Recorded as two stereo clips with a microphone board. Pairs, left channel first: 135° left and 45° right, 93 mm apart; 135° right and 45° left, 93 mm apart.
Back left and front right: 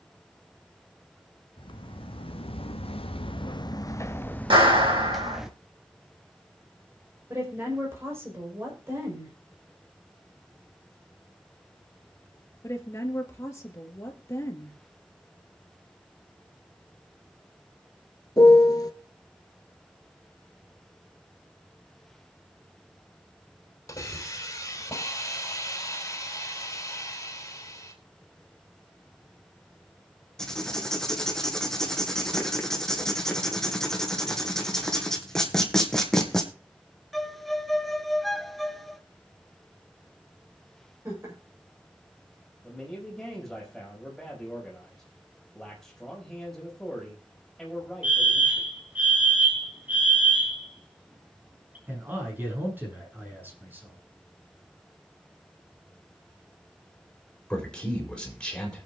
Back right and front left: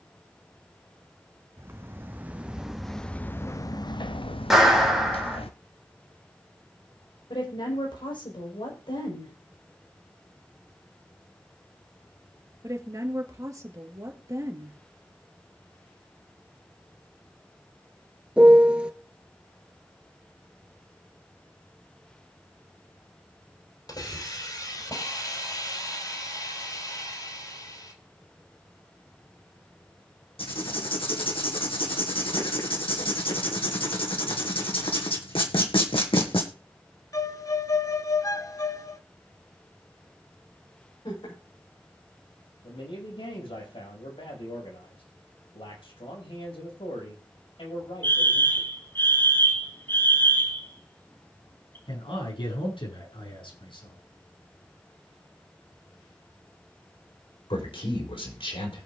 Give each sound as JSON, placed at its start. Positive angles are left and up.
{"t": 1.6, "sound": "footsteps", "azimuth_deg": 110, "distance_m": 1.6}
{"t": 4.5, "sound": "a clap", "azimuth_deg": -40, "distance_m": 3.5}
{"t": 7.3, "sound": "a woman speaking", "azimuth_deg": -110, "distance_m": 5.5}
{"t": 12.6, "sound": "a woman speaking", "azimuth_deg": 85, "distance_m": 2.0}
{"t": 18.4, "sound": "a piano", "azimuth_deg": 120, "distance_m": 1.0}
{"t": 23.9, "sound": "a hiss", "azimuth_deg": -175, "distance_m": 3.5}
{"t": 30.4, "sound": "writing", "azimuth_deg": -140, "distance_m": 2.0}
{"t": 37.1, "sound": "a violin", "azimuth_deg": -135, "distance_m": 0.6}
{"t": 41.0, "sound": "laughter", "azimuth_deg": -105, "distance_m": 6.5}
{"t": 42.6, "sound": "a man speaking", "azimuth_deg": -140, "distance_m": 5.5}
{"t": 48.0, "sound": "a fire alarm", "azimuth_deg": -100, "distance_m": 2.0}
{"t": 51.9, "sound": "a man speaking", "azimuth_deg": -115, "distance_m": 6.0}
{"t": 57.5, "sound": "a man speaking", "azimuth_deg": -145, "distance_m": 6.0}